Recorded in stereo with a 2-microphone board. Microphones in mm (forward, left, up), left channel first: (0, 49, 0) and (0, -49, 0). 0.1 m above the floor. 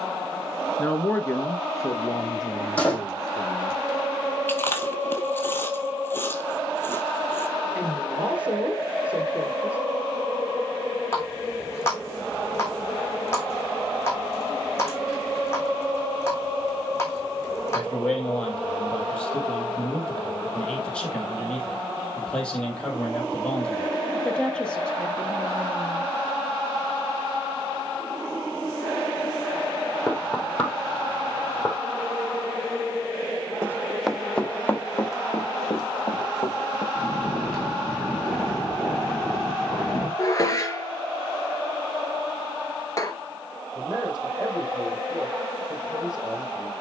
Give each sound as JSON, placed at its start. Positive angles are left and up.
{"t": 0.8, "sound": "a man speaking", "side_deg": 15, "distance_m": 1.3}
{"t": 2.8, "sound": "a door slam", "side_deg": 15, "distance_m": 3.5}
{"t": 4.5, "sound": "chewing", "side_deg": 20, "distance_m": 1.0}
{"t": 7.8, "sound": "a woman speaking", "side_deg": -15, "distance_m": 1.7}
{"t": 11.1, "sound": "a running tap", "side_deg": 25, "distance_m": 4.0}
{"t": 17.7, "sound": "a man speaking", "side_deg": 10, "distance_m": 3.0}
{"t": 24.1, "sound": "a woman speaking", "side_deg": 10, "distance_m": 2.0}
{"t": 30.1, "sound": "knocking", "side_deg": 10, "distance_m": 2.5}
{"t": 33.6, "sound": "running footsteps", "side_deg": -20, "distance_m": 1.1}
{"t": 37.0, "sound": "snoring", "side_deg": 5, "distance_m": 5.0}
{"t": 40.2, "sound": "dishes clattering", "side_deg": 35, "distance_m": 1.2}
{"t": 43.8, "sound": "a man speaking", "side_deg": -10, "distance_m": 3.0}